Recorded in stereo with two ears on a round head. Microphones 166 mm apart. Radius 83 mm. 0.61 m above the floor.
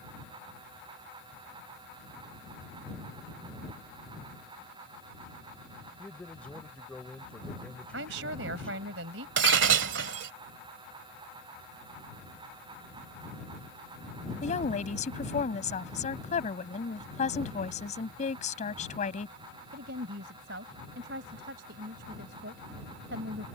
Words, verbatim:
What did you go in for the damage? I'm sure they are finer than these. The young ladies who perform this office are clever women with pleasant voices and big, starched white aprons. It again views itself and tries to touch the image with its foot, suddenly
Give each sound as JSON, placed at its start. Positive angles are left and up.
{"t": 6.0, "sound": "a man speaking", "side_deg": 5}
{"t": 7.9, "sound": "a woman speaking", "side_deg": -75}
{"t": 9.4, "sound": "breaking glass", "side_deg": -70}
{"t": 14.4, "sound": "a woman speaking", "side_deg": 40}
{"t": 19.7, "sound": "a woman speaking", "side_deg": -65}